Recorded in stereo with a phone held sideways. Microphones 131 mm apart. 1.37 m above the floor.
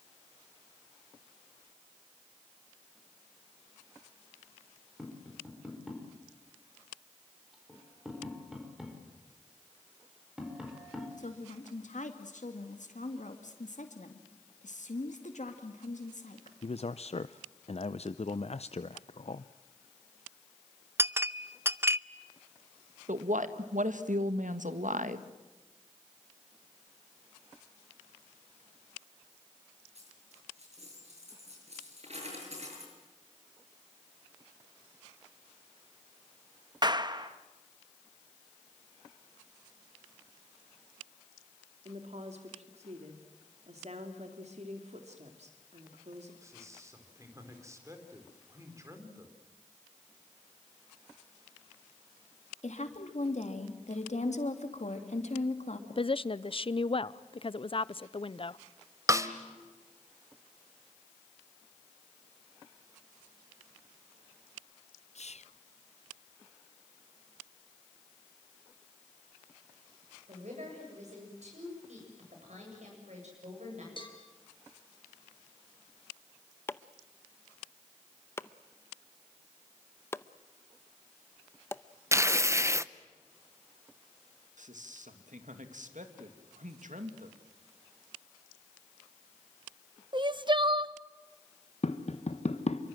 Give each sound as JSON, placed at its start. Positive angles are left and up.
{"t": 5.0, "sound": "tapping", "side_deg": -5, "distance_m": 5.0}
{"t": 11.2, "sound": "a woman speaking", "side_deg": 70, "distance_m": 2.0}
{"t": 16.6, "sound": "a man speaking", "side_deg": 55, "distance_m": 0.6}
{"t": 21.0, "sound": "a clink", "side_deg": -20, "distance_m": 0.5}
{"t": 23.1, "sound": "a woman speaking", "side_deg": -80, "distance_m": 1.5}
{"t": 29.9, "sound": "a dropped coin", "side_deg": -55, "distance_m": 7.5}
{"t": 36.8, "sound": "a clap", "side_deg": -35, "distance_m": 1.0}
{"t": 41.9, "sound": "a woman speaking", "side_deg": -60, "distance_m": 2.5}
{"t": 46.4, "sound": "a man speaking", "side_deg": -25, "distance_m": 4.0}
{"t": 52.6, "sound": "a woman speaking", "side_deg": 60, "distance_m": 3.0}
{"t": 55.9, "sound": "a woman speaking", "side_deg": 45, "distance_m": 0.6}
{"t": 59.1, "sound": "a snare drum", "side_deg": -25, "distance_m": 1.3}
{"t": 65.2, "sound": "whispering", "side_deg": 60, "distance_m": 0.6}
{"t": 70.3, "sound": "a woman speaking", "side_deg": -60, "distance_m": 7.5}
{"t": 74.0, "sound": "a cowbell", "side_deg": 40, "distance_m": 3.5}
{"t": 76.7, "sound": "chopping", "side_deg": 20, "distance_m": 0.7}
{"t": 82.1, "sound": "tearing paper", "side_deg": -20, "distance_m": 0.6}
{"t": 84.6, "sound": "a man speaking", "side_deg": -75, "distance_m": 2.5}
{"t": 90.1, "sound": "crying", "side_deg": -40, "distance_m": 0.5}
{"t": 91.8, "sound": "tapping", "side_deg": 55, "distance_m": 1.4}